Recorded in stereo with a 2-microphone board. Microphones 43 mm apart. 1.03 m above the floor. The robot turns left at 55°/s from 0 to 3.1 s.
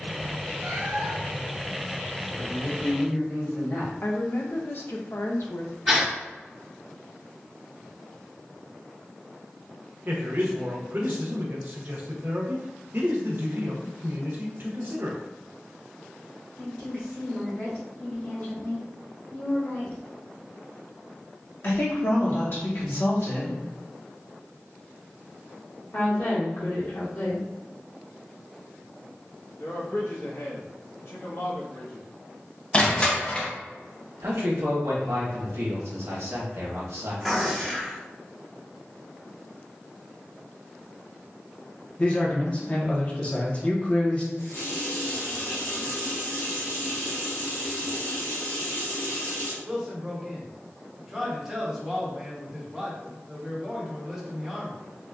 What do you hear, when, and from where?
0.6 s a cat meowing: 95° right, 1.2 m; by 1.5 s 145° right, 1.2 m
2.4 s a man speaking: 120° left, 1.9 m; by 3.9 s 75° left, 1.9 m
4.0 s a woman speaking: 55° left (ahead or behind), 0.6 m
5.9 s a gasp: centre (ahead or behind), 1.5 m
10.1 s a man speaking: 50° right (ahead or behind), 0.9 m
16.6 s a woman speaking: 50° left (ahead or behind), 1.9 m
21.6 s a woman speaking: 55° left (ahead or behind), 1.2 m
25.9 s a woman speaking: 55° left (ahead or behind), 1.3 m
29.6 s a man speaking: 75° left (ahead or behind), 1.2 m
32.7 s crushing: 25° left (ahead or behind), 0.5 m
34.2 s a man speaking: 75° right (ahead or behind), 1.1 m
37.2 s a gunshot: centre (ahead or behind), 0.9 m
42.0 s a man speaking: 30° left (ahead or behind), 0.8 m
44.4 s a running tap: 70° left (ahead or behind), 1.1 m
49.6 s a man speaking: 5° right (ahead or behind), 1.4 m